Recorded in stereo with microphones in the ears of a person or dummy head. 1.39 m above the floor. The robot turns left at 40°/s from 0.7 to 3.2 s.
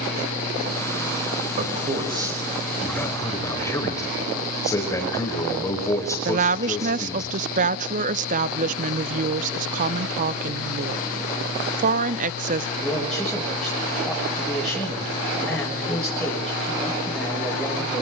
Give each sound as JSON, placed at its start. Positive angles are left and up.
{"t": 1.6, "sound": "a man speaking", "azimuth_deg": -135, "distance_m": 5.0}
{"t": 6.2, "sound": "a woman speaking", "side_deg": -45, "distance_m": 0.7}
{"t": 12.8, "sound": "a man speaking", "side_deg": 0, "distance_m": 7.5}